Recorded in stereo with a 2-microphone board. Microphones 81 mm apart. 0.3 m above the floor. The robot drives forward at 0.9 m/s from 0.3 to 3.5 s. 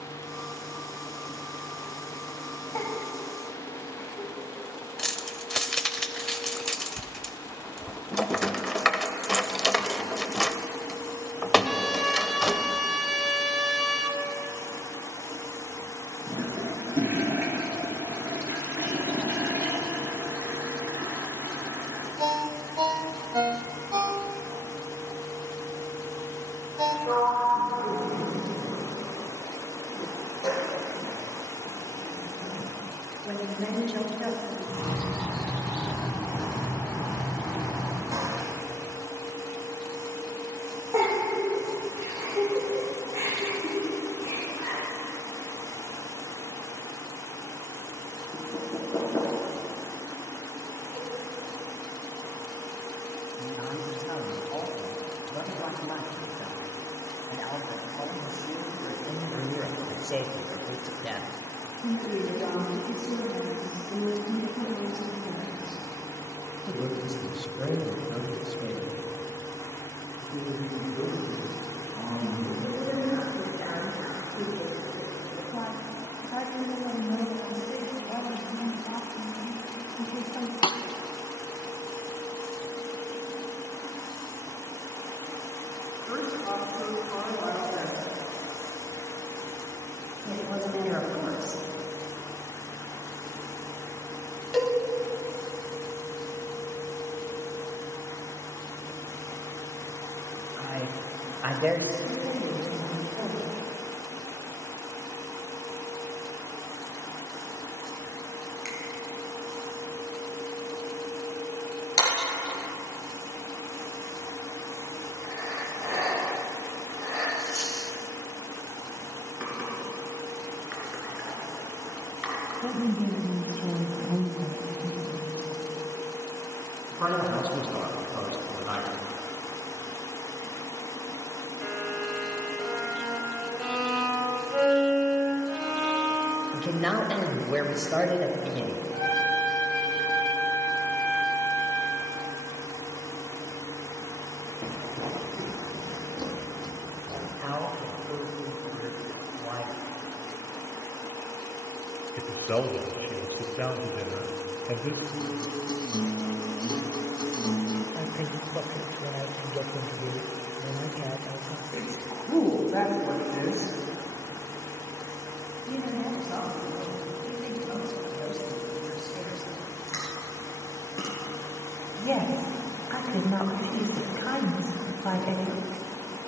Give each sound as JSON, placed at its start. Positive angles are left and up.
{"t": 2.8, "sound": "a giggle", "side_deg": 35, "distance_m": 1.9}
{"t": 5.0, "sound": "keys jangling", "side_deg": 5, "distance_m": 0.6}
{"t": 11.6, "sound": "a trumpet", "side_deg": -5, "distance_m": 1.3}
{"t": 16.3, "sound": "a toilet flushing", "side_deg": -30, "distance_m": 2.0}
{"t": 22.2, "sound": "a ringtone", "side_deg": -50, "distance_m": 0.7}
{"t": 27.1, "sound": "a sliding door", "side_deg": 55, "distance_m": 3.0}
{"t": 33.2, "sound": "a woman speaking", "side_deg": 0, "distance_m": 1.9}
{"t": 34.7, "sound": "a bird", "side_deg": 20, "distance_m": 6.5}
{"t": 38.1, "sound": "a gunshot", "side_deg": -40, "distance_m": 1.8}
{"t": 40.9, "sound": "a giggle", "side_deg": -40, "distance_m": 6.5}
{"t": 44.5, "sound": "a zipper", "side_deg": 60, "distance_m": 4.5}
{"t": 48.3, "sound": "knocking", "side_deg": 50, "distance_m": 3.5}
{"t": 51.0, "sound": "a cowbell", "side_deg": 15, "distance_m": 2.5}
{"t": 53.4, "sound": "a man speaking", "side_deg": 45, "distance_m": 1.8}
{"t": 59.0, "sound": "a man speaking", "side_deg": 0, "distance_m": 1.2}
{"t": 61.8, "sound": "a woman speaking", "side_deg": 65, "distance_m": 2.5}
{"t": 66.7, "sound": "a man speaking", "side_deg": 5, "distance_m": 1.4}
{"t": 70.2, "sound": "a man speaking", "side_deg": 60, "distance_m": 5.5}
{"t": 72.6, "sound": "a woman speaking", "side_deg": 25, "distance_m": 6.0}
{"t": 75.5, "sound": "a woman speaking", "side_deg": 45, "distance_m": 1.9}
{"t": 80.6, "sound": "a snare drum", "side_deg": 85, "distance_m": 0.5}
{"t": 86.1, "sound": "a woman speaking", "side_deg": 30, "distance_m": 3.0}
{"t": 90.2, "sound": "a woman speaking", "side_deg": 0, "distance_m": 2.0}
{"t": 94.5, "sound": "a cowbell", "side_deg": 5, "distance_m": 2.0}
{"t": 100.6, "sound": "a man speaking", "side_deg": -20, "distance_m": 1.5}
{"t": 102.0, "sound": "a woman speaking", "side_deg": -45, "distance_m": 6.5}
{"t": 108.7, "sound": "a finger snap", "side_deg": 0, "distance_m": 3.0}
{"t": 112.0, "sound": "a clap", "side_deg": 55, "distance_m": 4.0}
{"t": 115.2, "sound": "breathing", "side_deg": -35, "distance_m": 5.0}
{"t": 117.4, "sound": "a dropped coin", "side_deg": 40, "distance_m": 3.5}
{"t": 119.4, "sound": "typing on a keyboard", "side_deg": -15, "distance_m": 3.0}
{"t": 122.6, "sound": "a woman speaking", "side_deg": 20, "distance_m": 1.7}
{"t": 126.9, "sound": "a man speaking", "side_deg": -15, "distance_m": 3.5}
{"t": 131.6, "sound": "a violin", "side_deg": -5, "distance_m": 1.6}
{"t": 136.5, "sound": "a man speaking", "side_deg": 0, "distance_m": 1.3}
{"t": 138.9, "sound": "a trumpet", "side_deg": 35, "distance_m": 6.5}
{"t": 144.6, "sound": "footsteps", "side_deg": -20, "distance_m": 1.0}
{"t": 147.4, "sound": "a man speaking", "side_deg": -25, "distance_m": 1.2}
{"t": 152.2, "sound": "a man speaking", "side_deg": 20, "distance_m": 1.1}
{"t": 155.2, "sound": "a guitar", "side_deg": 65, "distance_m": 1.2}
{"t": 157.9, "sound": "a man speaking", "side_deg": 20, "distance_m": 0.9}
{"t": 161.7, "sound": "a woman speaking", "side_deg": 35, "distance_m": 1.8}
{"t": 165.7, "sound": "a woman speaking", "side_deg": 10, "distance_m": 2.0}
{"t": 169.9, "sound": "chewing", "side_deg": 45, "distance_m": 2.5}
{"t": 172.0, "sound": "a woman speaking", "side_deg": 35, "distance_m": 1.8}